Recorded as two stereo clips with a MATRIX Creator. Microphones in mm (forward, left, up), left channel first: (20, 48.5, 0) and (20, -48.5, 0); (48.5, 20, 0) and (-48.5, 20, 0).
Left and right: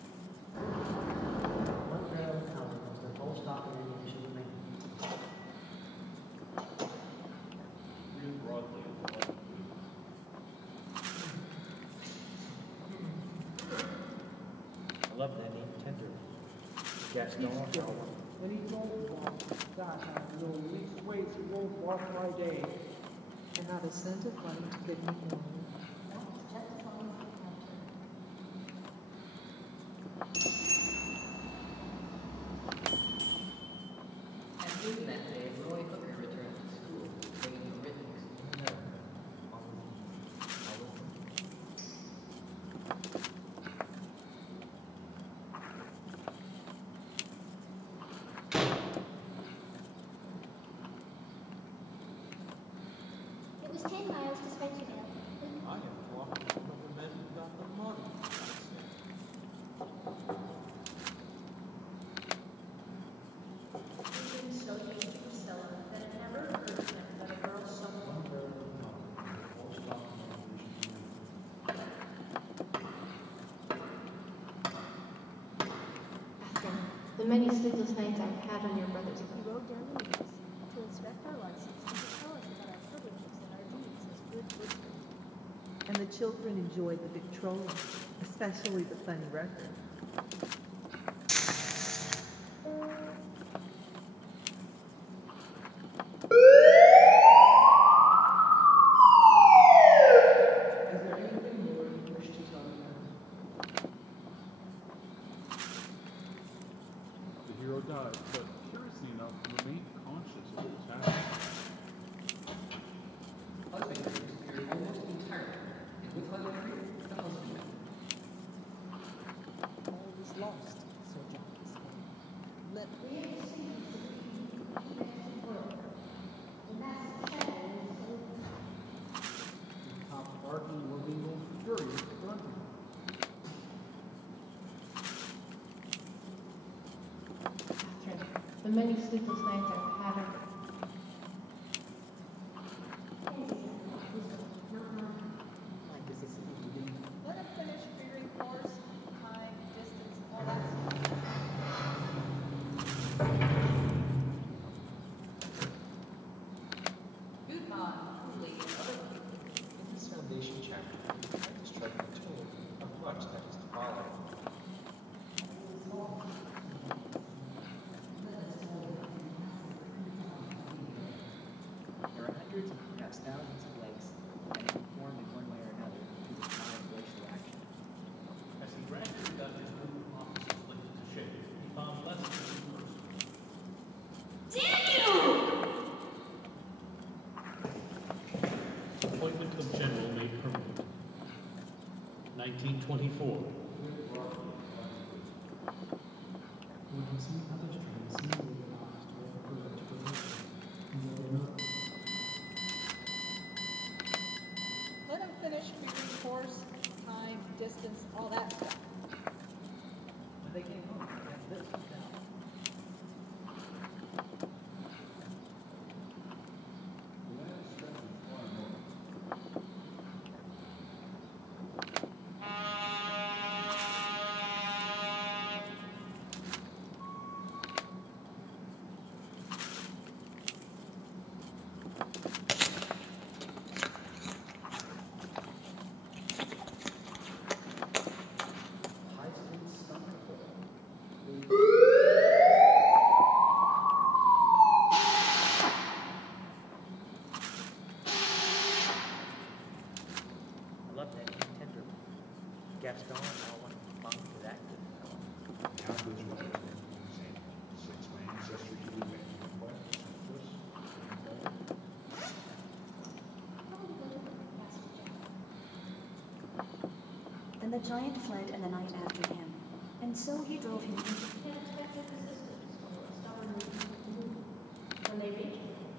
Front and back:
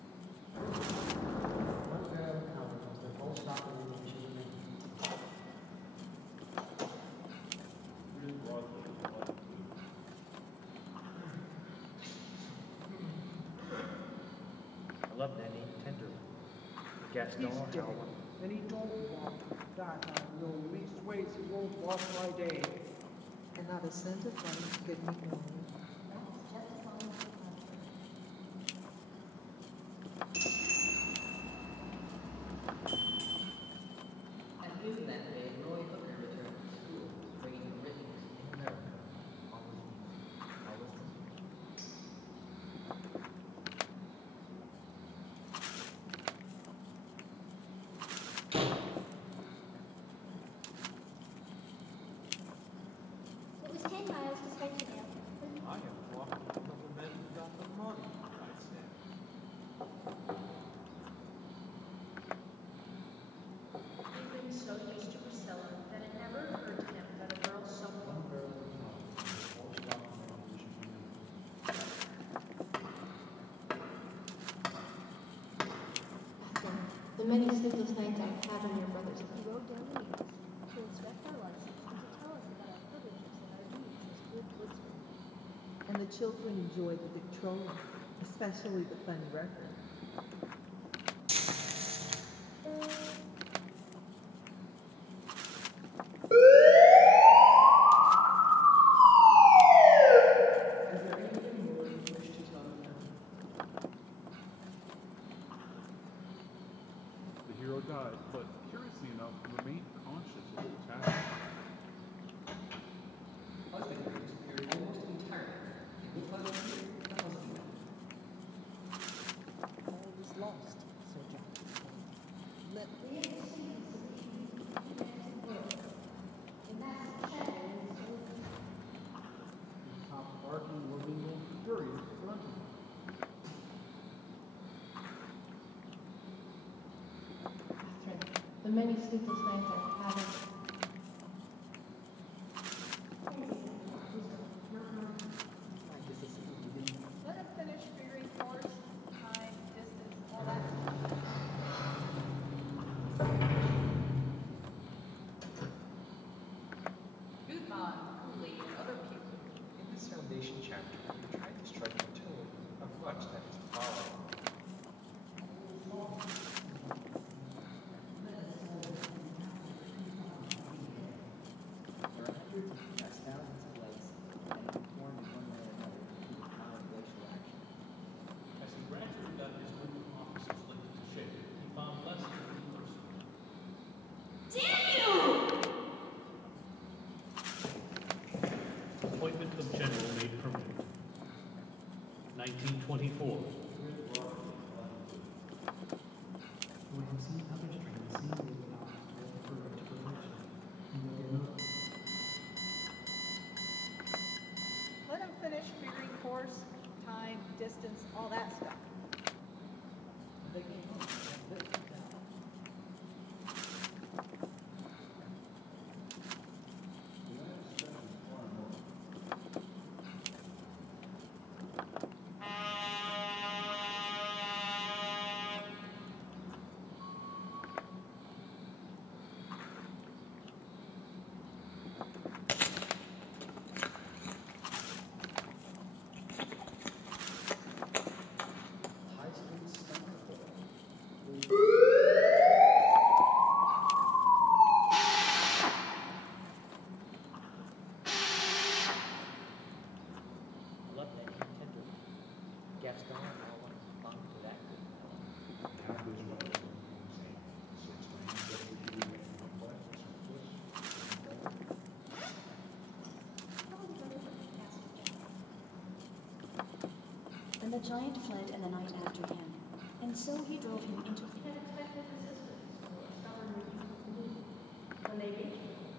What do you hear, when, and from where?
0.5 s a door slam: 55° left, 7 m
1.9 s a man speaking: 160° left, 4.5 m
4.8 s a microwave: 130° right, 1.5 m
8.0 s a man speaking: 50° left, 7 m
11.2 s crying: 145° right, 2.5 m
15.1 s a man speaking: 75° right, 1.3 m
17.4 s a woman speaking: 95° right, 1.6 m
23.6 s a woman speaking: 50° right, 1.3 m
26.0 s a woman speaking: 160° left, 5.5 m
30.3 s a bicycle bell: 110° left, 3 m
34.6 s a man speaking: 175° left, 6.5 m
38.4 s a man speaking: 115° left, 3 m
41.8 s a clink: 105° left, 7 m
48.5 s a door slam: 175° right, 0.5 m
53.6 s a woman speaking: 110° right, 1.6 m
55.6 s a man speaking: 115° right, 1.6 m
59.8 s knocking: 125° left, 1.3 m
64.1 s a woman speaking: 135° right, 4.5 m
68.0 s a man speaking: 95° left, 5.5 m
71.7 s chopping: 95° right, 1.6 m
76.4 s a woman speaking: 30° left, 4.5 m
79.3 s a woman speaking: 145° left, 1.0 m
85.9 s a woman speaking: 15° right, 0.6 m
91.3 s frying: 175° left, 0.6 m
92.6 s a piano: 100° left, 1.7 m
96.3 s a siren: 175° right, 3.5 m; by 100.2 s 145° left, 7 m
100.8 s a woman speaking: 165° right, 6 m
107.5 s a man speaking: 65° left, 0.5 m
110.6 s a cupboard door: 65° left, 0.8 m
113.7 s a man speaking: 160° left, 6.5 m
119.9 s a man speaking: 135° left, 0.6 m
123.0 s a man speaking: 140° left, 5 m
128.3 s a whoosh: 130° left, 4 m
129.8 s a man speaking: 140° left, 1.5 m
133.4 s a snare drum: 135° left, 4 m
137.8 s a woman speaking: 50° left, 5.5 m
139.3 s a flute: 60° left, 2.0 m
143.3 s a woman speaking: 150° left, 5 m
145.8 s a man speaking: 50° left, 2 m
147.2 s a woman speaking: 105° left, 3 m
150.4 s a sliding door: 40° left, 4.5 m
155.4 s dripping: 40° right, 0.8 m
157.5 s a woman speaking: 95° left, 3.5 m
159.8 s a man speaking: 120° right, 2.5 m
165.4 s a man speaking: 125° right, 6 m
172.1 s a man speaking: 5° left, 1.4 m
178.6 s a man speaking: 145° left, 4 m
184.5 s a shout: 170° right, 4 m
187.6 s footsteps: 60° left, 3.5 m; by 190.0 s 50° left, 6 m
189.0 s a man speaking: 110° right, 1.4 m
193.6 s a man speaking: 105° left, 4.5 m
196.9 s a man speaking: 115° right, 4 m
201.6 s an alarm clock: 165° left, 0.5 m
205.1 s a woman speaking: 70° right, 0.8 m
210.4 s a man speaking: 20° left, 1.6 m
217.3 s a man speaking: 30° left, 7.5 m
222.4 s a trumpet: 90° right, 1.5 m
227.0 s a flute: 150° left, 0.9 m
232.5 s chewing: straight ahead, 0.5 m
239.0 s a man speaking: 160° right, 5.5 m
241.5 s a siren: 65° left, 6.5 m; by 244.8 s 75° left, 8.5 m
244.9 s a drill: 90° left, 1.9 m
250.9 s a man speaking: 170° left, 0.8 m
255.7 s a man speaking: 175° left, 4 m
262.1 s a zipper: 55° left, 1.4 m
263.7 s a woman speaking: 125° right, 3 m
267.6 s a woman speaking: 25° left, 1.5 m
271.4 s a woman speaking: 70° left, 5 m